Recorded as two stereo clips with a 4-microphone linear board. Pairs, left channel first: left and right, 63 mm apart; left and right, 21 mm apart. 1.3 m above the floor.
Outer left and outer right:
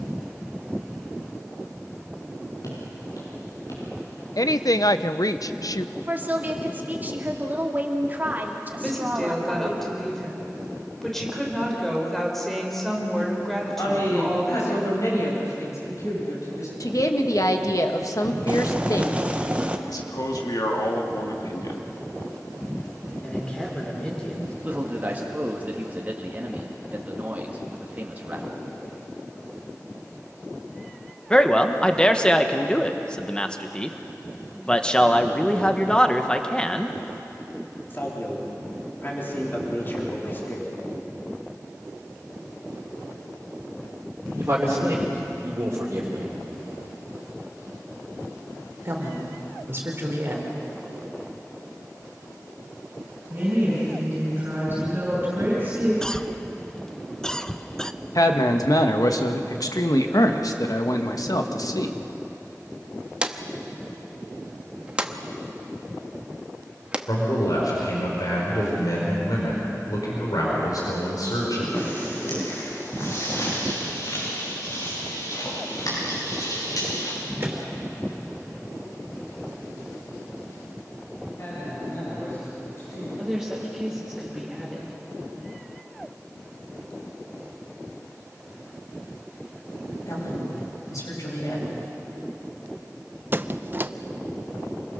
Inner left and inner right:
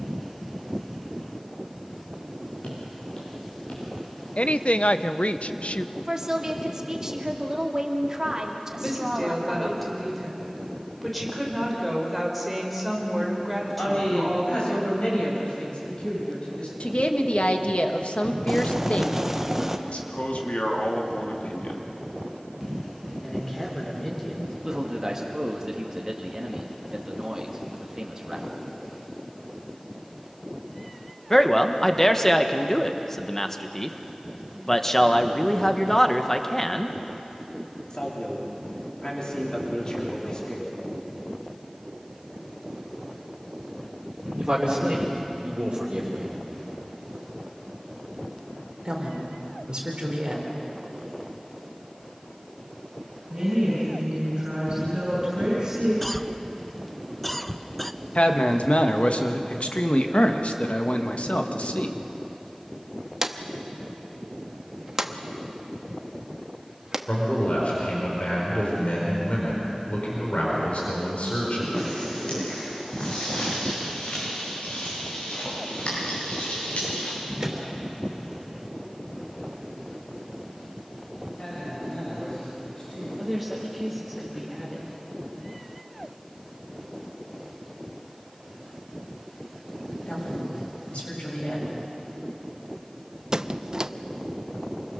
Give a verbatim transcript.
Anything I can reach, shoot. Before Sylvia could speak, she heard the little wailing cry, just Missus Dale got up to leave him, but she could not go without saying some word of gratitude I for all he did. Over many other things peculiar to this. She gave me the idea of some fierce thing. I suppose we are all a form of Indian. An encampment of Indians. Little did I suppose that he was a deadly enemy, at the noise of the famous rattle. Very well, I dare say I can do it, said the master thief. But shall I really have your daughter if I can? Side note, primacy of nature over spirit. If I mistake, you won't forgive me. Tell me, Mister Juliet. Many of the Indian tribes developed great skill. Padman's manner was so extremely earnest that I went myself to see. From the left came a band of men and women, looking around as though in search of me. Are there such cases that we had it? Mister Juliet.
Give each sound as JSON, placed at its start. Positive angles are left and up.
{"t": 2.6, "sound": "footsteps", "side_deg": 65, "distance_m": 9.5}
{"t": 4.4, "sound": "a woman speaking", "side_deg": 75, "distance_m": 0.7}
{"t": 6.0, "sound": "a woman speaking", "side_deg": -30, "distance_m": 2.5}
{"t": 8.8, "sound": "a woman speaking", "side_deg": 5, "distance_m": 4.0}
{"t": 13.8, "sound": "a woman speaking", "side_deg": 55, "distance_m": 6.5}
{"t": 16.8, "sound": "a woman speaking", "side_deg": 65, "distance_m": 1.6}
{"t": 18.5, "sound": "boiling", "side_deg": -20, "distance_m": 1.2}
{"t": 19.9, "sound": "a man speaking", "side_deg": 85, "distance_m": 2.0}
{"t": 23.2, "sound": "a man speaking", "side_deg": 15, "distance_m": 4.5}
{"t": 24.6, "sound": "a man speaking", "side_deg": -25, "distance_m": 1.9}
{"t": 31.3, "sound": "a man speaking", "side_deg": 15, "distance_m": 1.4}
{"t": 37.9, "sound": "a man speaking", "side_deg": 35, "distance_m": 4.0}
{"t": 44.4, "sound": "a man speaking", "side_deg": -45, "distance_m": 3.0}
{"t": 48.9, "sound": "a woman speaking", "side_deg": -40, "distance_m": 4.0}
{"t": 53.3, "sound": "a woman speaking", "side_deg": -35, "distance_m": 8.0}
{"t": 56.0, "sound": "a cough", "side_deg": 10, "distance_m": 0.8}
{"t": 58.1, "sound": "a man speaking", "side_deg": 75, "distance_m": 1.4}
{"t": 63.2, "sound": "a drawer", "side_deg": -20, "distance_m": 1.0}
{"t": 67.1, "sound": "a man speaking", "side_deg": 85, "distance_m": 5.0}
{"t": 71.7, "sound": "footsteps", "side_deg": 35, "distance_m": 9.0}
{"t": 77.4, "sound": "a microwave", "side_deg": -30, "distance_m": 4.5}
{"t": 81.4, "sound": "a man speaking", "side_deg": 50, "distance_m": 5.5}
{"t": 83.2, "sound": "a woman speaking", "side_deg": -10, "distance_m": 3.5}
{"t": 90.1, "sound": "a woman speaking", "side_deg": 70, "distance_m": 8.0}
{"t": 93.3, "sound": "a squeak", "side_deg": -35, "distance_m": 0.5}